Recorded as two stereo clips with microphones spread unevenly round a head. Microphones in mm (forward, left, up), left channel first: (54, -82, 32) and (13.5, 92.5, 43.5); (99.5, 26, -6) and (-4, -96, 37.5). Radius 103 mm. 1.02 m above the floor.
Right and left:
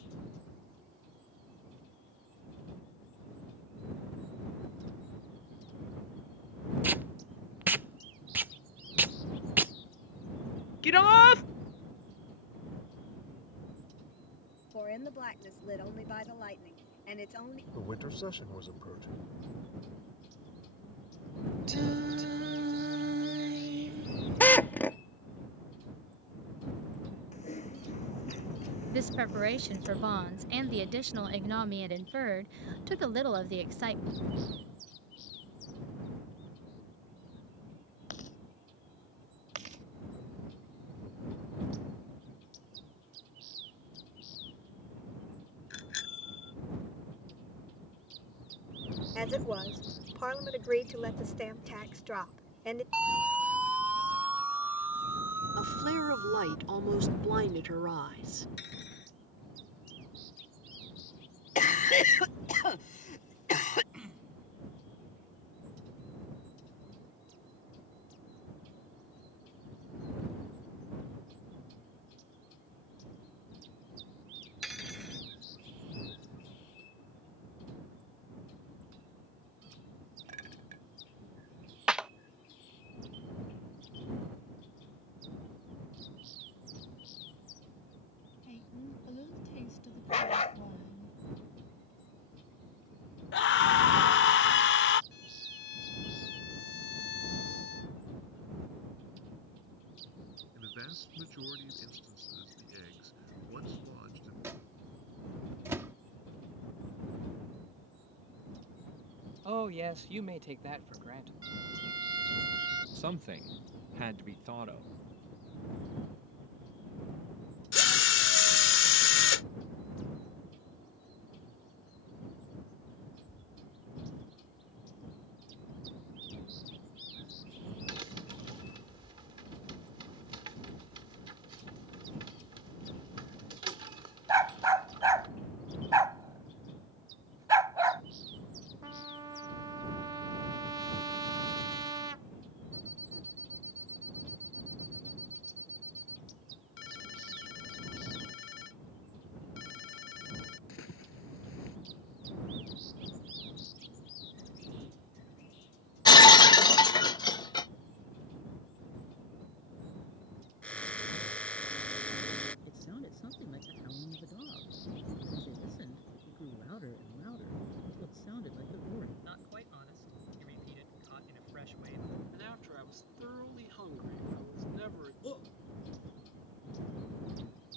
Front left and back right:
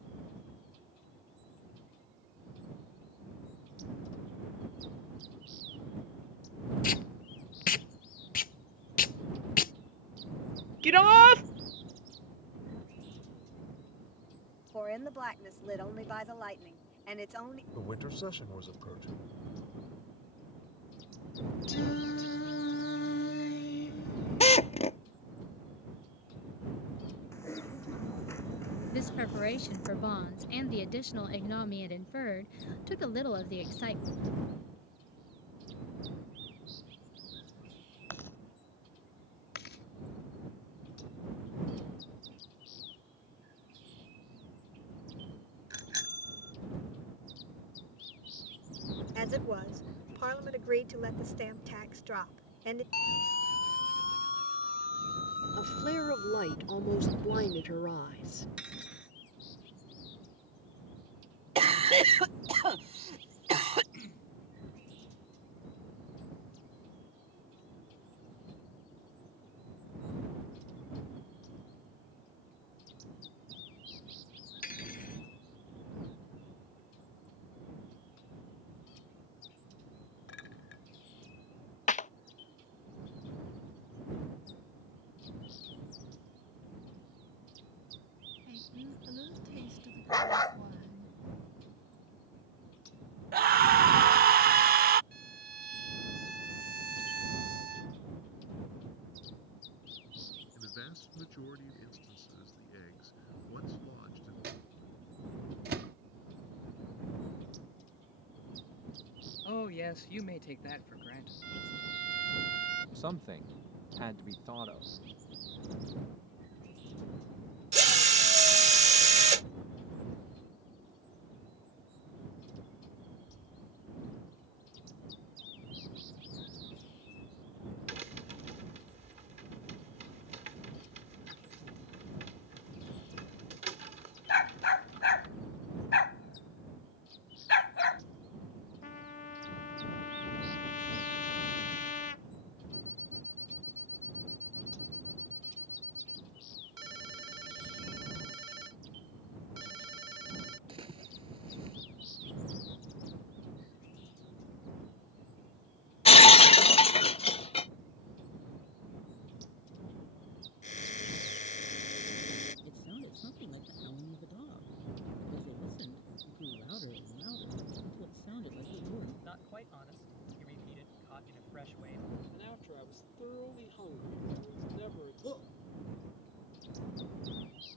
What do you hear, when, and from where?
6.8 s tape being pulled: 20° left
10.8 s a shout: 85° right
14.7 s a woman speaking: 35° right
17.8 s a man speaking: 10° right
21.7 s singing: 70° left
24.4 s a drill: 5° left
27.3 s typing on a keyboard: 25° right
28.9 s a woman speaking: 80° left
38.1 s chewing: 30° right
39.5 s chewing: 55° left
45.7 s a bicycle bell: 65° right
49.1 s a woman speaking: 170° right
52.9 s a siren: 20° left; by 56.6 s 30° left
55.6 s a woman speaking: 95° left
58.6 s cutlery clinking: 50° right
61.5 s a cough: 70° right
63.9 s throat clearing: 20° left
74.6 s cutlery clinking: 15° left
80.3 s a clink: 60° left
81.9 s a clap: 15° left
88.5 s a woman speaking: 135° right
90.1 s a dog barking: 25° right
93.3 s a scream: 95° right
95.1 s a violin: 100° right
100.5 s a man speaking: 85° left
104.4 s a microwave: straight behind
109.5 s a man speaking: 50° left
111.4 s a violin: 175° left
113.0 s a man speaking: 155° left
117.7 s a drill: 85° right
123.3 s a bird: 15° left
127.9 s a crack: 170° left
134.3 s a dog barking: 30° left
138.8 s a trumpet: 65° left
142.7 s an alarm clock: 135° left
146.8 s a ringtone: 65° right
150.7 s a splash: 75° right
156.1 s breaking glass: 10° right
160.6 s a drill: 5° left
162.7 s a man speaking: 10° right
169.2 s a man speaking: 140° left
172.3 s a man speaking: 110° left
175.2 s a shout: 15° right